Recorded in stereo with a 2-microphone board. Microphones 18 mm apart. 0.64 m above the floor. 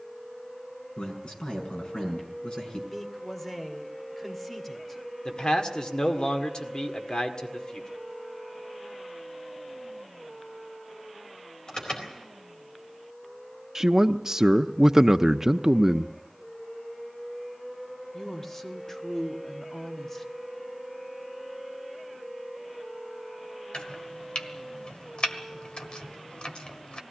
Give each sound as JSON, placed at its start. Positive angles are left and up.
{"t": 1.0, "sound": "a man speaking", "side_deg": 85, "distance_m": 5.5}
{"t": 2.9, "sound": "a man speaking", "side_deg": 10, "distance_m": 2.0}
{"t": 5.2, "sound": "a man speaking", "side_deg": 60, "distance_m": 1.8}
{"t": 11.7, "sound": "an alarm", "side_deg": 50, "distance_m": 4.5}
{"t": 13.8, "sound": "a man speaking", "side_deg": -15, "distance_m": 0.5}
{"t": 18.1, "sound": "a woman speaking", "side_deg": 25, "distance_m": 1.5}
{"t": 23.7, "sound": "chopping", "side_deg": 65, "distance_m": 1.5}